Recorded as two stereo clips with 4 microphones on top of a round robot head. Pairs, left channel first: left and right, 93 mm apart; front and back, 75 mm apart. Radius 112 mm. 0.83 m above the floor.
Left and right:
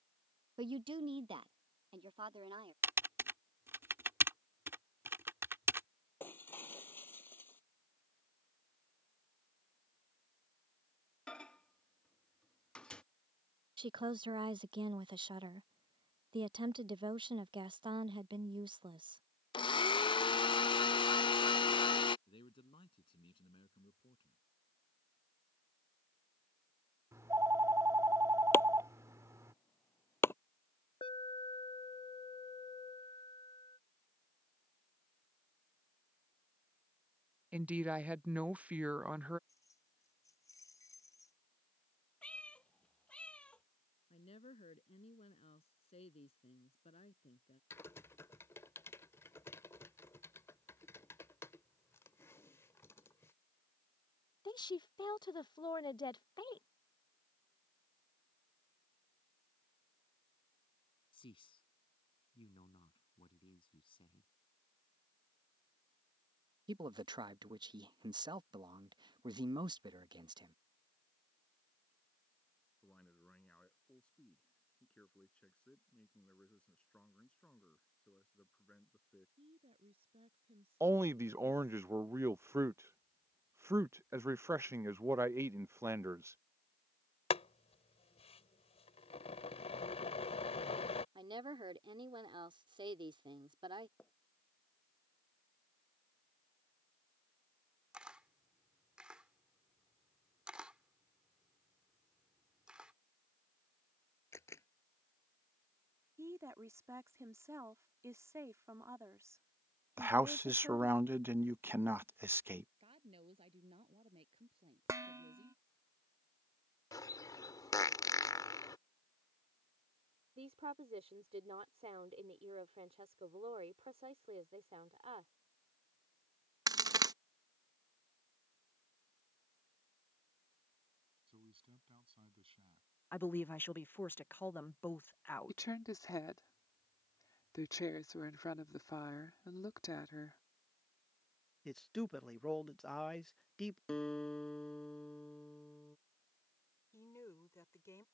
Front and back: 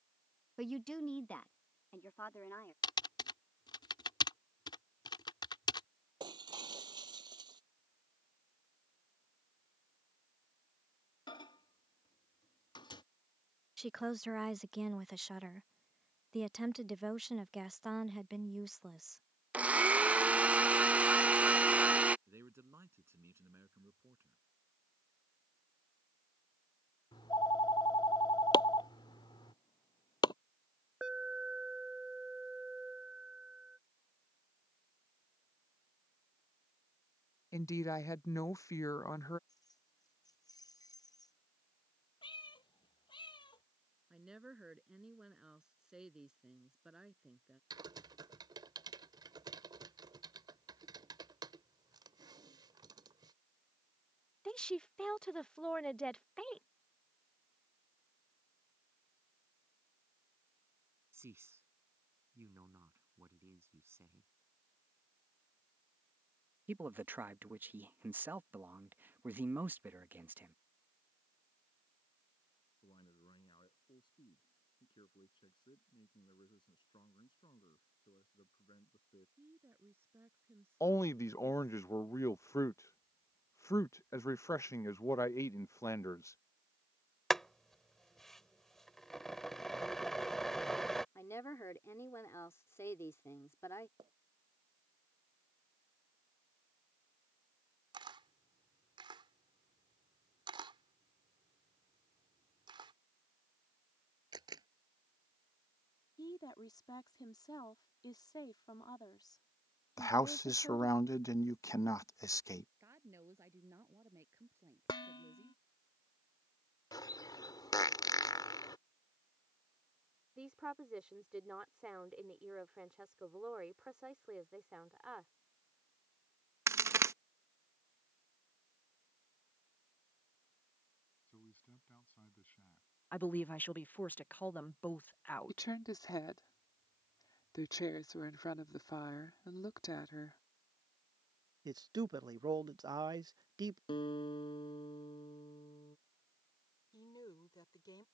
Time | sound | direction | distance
0.6 | a woman speaking | 95° right | ?
2.8 | typing on a keyboard | 25° right | ?
6.2 | breaking glass | 160° left | ?
11.3 | a microwave | 10° left | ?
13.8 | a woman speaking | 90° right | ?
19.5 | a blender | 110° left | ?
22.3 | a man speaking | 125° left | ?
27.1 | a phone ringing | 30° right | ?
28.5 | chopping | 25° left | ?
31.0 | an alarm | 105° left | ?
37.5 | a woman speaking | 20° right | ?
39.5 | keys jangling | 35° left | ?
42.2 | a cat meowing | 10° left | ?
44.1 | a woman speaking | 100° left | ?
47.7 | typing on a keyboard | 155° left | ?
54.5 | a woman speaking | 80° left | ?
61.1 | a man speaking | 125° left | ?
66.7 | a man speaking | 115° right | ?
72.8 | a man speaking | 10° left | ?
79.4 | a woman speaking | 115° right | ?
80.8 | a man speaking | 35° right | ?
87.3 | boiling | 85° left | ?
91.2 | a woman speaking | 55° right | ?
94.0 | a pop | 170° left | ?
97.9 | a camera shutter | 170° right | ?
104.3 | a camera shutter | 155° left | ?
106.2 | a woman speaking | 30° right | ?
110.0 | a man speaking | 30° right | ?
112.8 | a woman speaking | 120° right | ?
114.9 | dishes clattering | 30° right | ?
116.9 | a bird | 40° left | ?
120.4 | a woman speaking | 100° right | ?
126.7 | a crack | 130° right | ?
131.3 | a man speaking | 70° right | ?
133.1 | a woman speaking | 45° left | ?
135.5 | a woman speaking | 35° left | ?
141.7 | a man speaking | 175° left | ?
143.9 | a guitar | 10° left | ?
146.9 | a woman speaking | 30° left | ?